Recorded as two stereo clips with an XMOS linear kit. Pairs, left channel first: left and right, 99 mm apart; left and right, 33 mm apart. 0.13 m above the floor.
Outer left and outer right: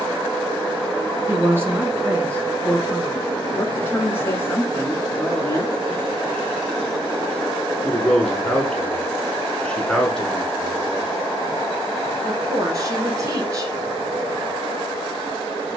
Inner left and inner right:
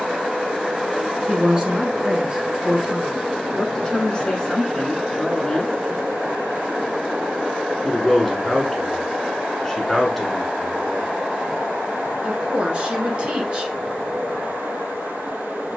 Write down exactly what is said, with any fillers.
He was not pressed for time. Let the attorney say something. Little Rose bowed to him. She bowed to him. Of course, she would teach.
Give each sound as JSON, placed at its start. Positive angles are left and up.
{"t": 1.3, "sound": "a woman speaking", "side_deg": -20, "distance_m": 1.6}
{"t": 3.5, "sound": "a woman speaking", "side_deg": 25, "distance_m": 1.2}
{"t": 7.8, "sound": "a man speaking", "side_deg": 10, "distance_m": 1.1}
{"t": 12.2, "sound": "a woman speaking", "side_deg": -35, "distance_m": 1.3}